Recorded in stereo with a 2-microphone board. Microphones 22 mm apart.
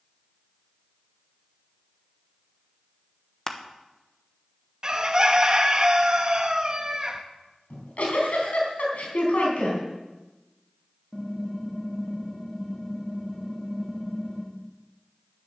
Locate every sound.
3.5 s crushing: 10° left (ahead or behind), 1.1 m
4.8 s a bird: 35° right (ahead or behind), 1.0 m
7.7 s a giggle: 70° left (ahead or behind), 3.5 m
11.1 s typing on a keyboard: centre (ahead or behind), 2.5 m